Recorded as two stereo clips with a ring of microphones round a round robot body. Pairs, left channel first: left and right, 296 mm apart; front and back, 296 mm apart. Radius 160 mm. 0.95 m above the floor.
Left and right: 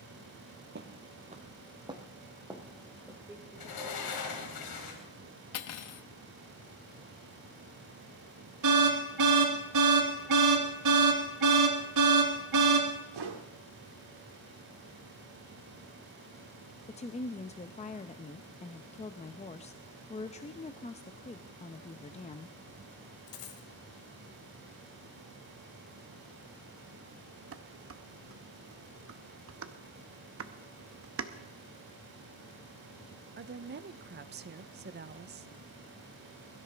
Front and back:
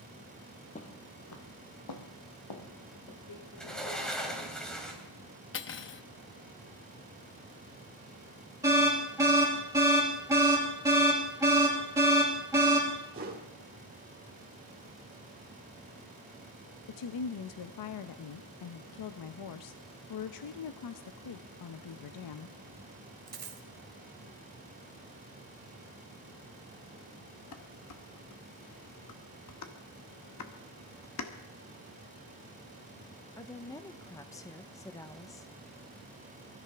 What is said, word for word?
The two Indians who had fired at me and had killed my horse were retreating across the creek on the Beaver Dam. "Are there many crops here?" said Alice.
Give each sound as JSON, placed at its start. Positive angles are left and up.
{"t": 0.8, "sound": "footsteps", "azimuth_deg": -60, "distance_m": 1.2}
{"t": 3.6, "sound": "a sliding door", "azimuth_deg": 90, "distance_m": 3.0}
{"t": 5.5, "sound": "cutlery clinking", "azimuth_deg": 50, "distance_m": 0.8}
{"t": 8.6, "sound": "an alarm", "azimuth_deg": -100, "distance_m": 3.0}
{"t": 13.1, "sound": "a whoosh", "azimuth_deg": -115, "distance_m": 1.5}
{"t": 16.9, "sound": "a woman speaking", "azimuth_deg": 20, "distance_m": 0.7}
{"t": 23.3, "sound": "a dropped coin", "azimuth_deg": 120, "distance_m": 2.0}
{"t": 27.5, "sound": "dishes clattering", "azimuth_deg": -45, "distance_m": 1.0}
{"t": 33.4, "sound": "a woman speaking", "azimuth_deg": -70, "distance_m": 0.6}